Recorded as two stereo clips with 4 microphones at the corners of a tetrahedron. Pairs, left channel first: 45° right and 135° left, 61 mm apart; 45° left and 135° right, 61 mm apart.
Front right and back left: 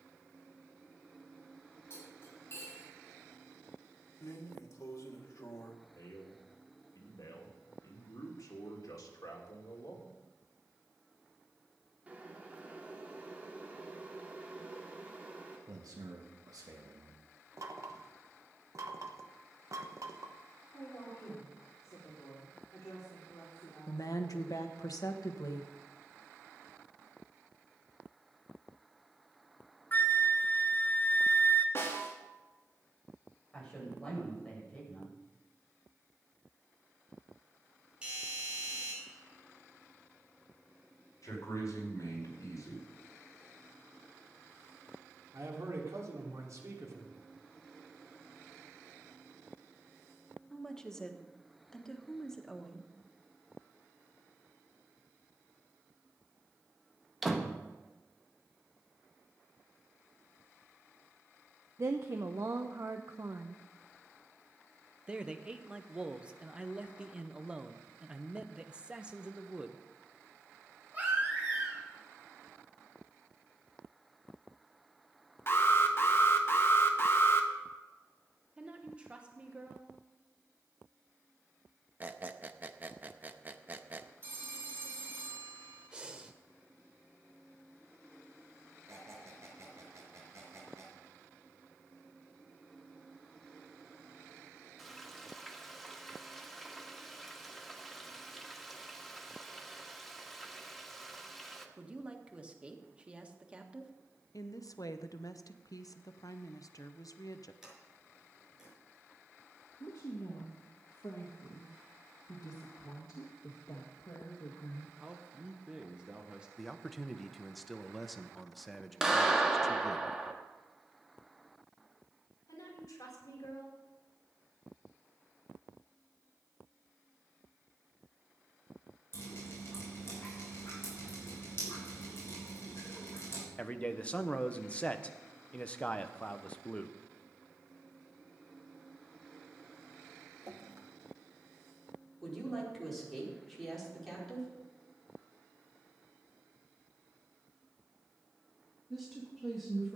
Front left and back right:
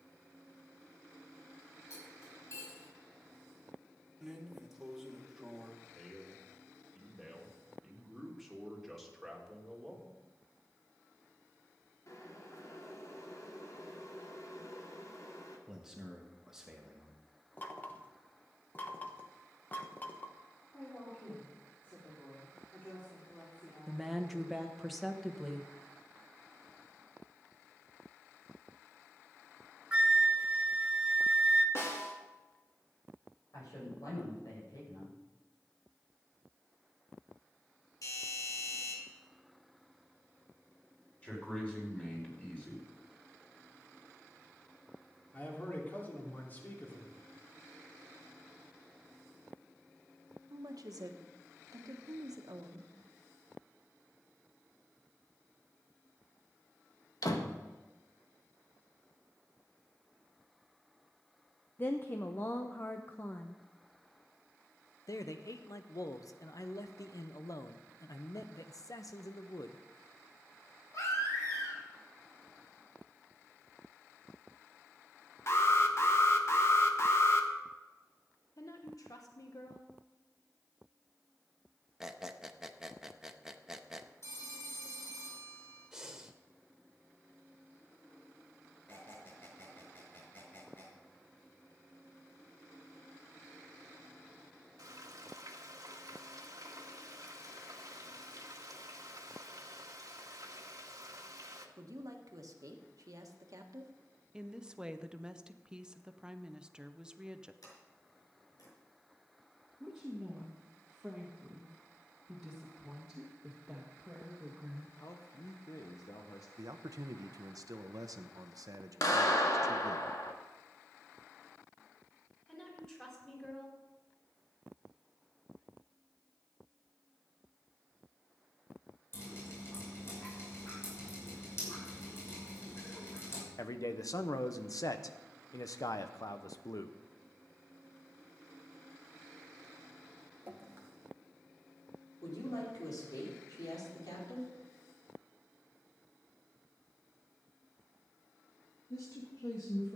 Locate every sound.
1.9 s cutlery clinking: 5° left, 6 m
4.2 s a drawer: 50° right, 1.5 m
6.0 s a man speaking: 45° right, 3 m
12.1 s boiling: 70° left, 2 m
15.7 s a man speaking: 145° left, 1.6 m
17.6 s knocking: 105° left, 1.2 m
20.7 s a woman speaking: 10° right, 3.5 m
23.9 s a woman speaking: 45° right, 1.4 m
29.9 s a flute: 75° right, 0.9 m
31.8 s a snare drum: straight ahead, 3 m
33.5 s a man speaking: 30° left, 7 m
38.0 s a doorbell: 65° left, 5 m
41.2 s a man speaking: 25° right, 5 m
45.3 s a man speaking: 105° left, 3 m
50.5 s a woman speaking: 125° right, 1.3 m
57.2 s a door slam: 45° left, 1.5 m
61.8 s a woman speaking: 100° left, 0.7 m
65.1 s a man speaking: 65° left, 0.9 m
70.9 s a baby crying: 70° left, 5 m
75.5 s an alarm: 5° left, 1.5 m
78.6 s a woman speaking: 65° left, 1.1 m
82.0 s a squeak: 150° left, 0.7 m
84.2 s a phone ringing: 85° left, 3 m
85.9 s breathing: 170° left, 1.1 m
88.9 s a squeak: 95° left, 5.5 m
94.8 s frying: 135° right, 1.5 m
101.8 s a woman speaking: 155° right, 1.6 m
104.3 s a woman speaking: 60° right, 0.7 m
107.6 s a sliding door: 50° left, 6 m
109.8 s a woman speaking: 50° right, 1.7 m
115.0 s a man speaking: 60° left, 1.3 m
116.6 s a man speaking: 135° right, 0.9 m
119.0 s a clap: 55° left, 1.7 m
122.5 s a woman speaking: 35° right, 4.5 m
129.1 s dripping: straight ahead, 6.5 m
133.6 s a man speaking: 25° left, 0.9 m
140.5 s dripping: 170° left, 1.8 m
142.2 s a woman speaking: 45° left, 5 m
148.9 s a woman speaking: 45° left, 2.5 m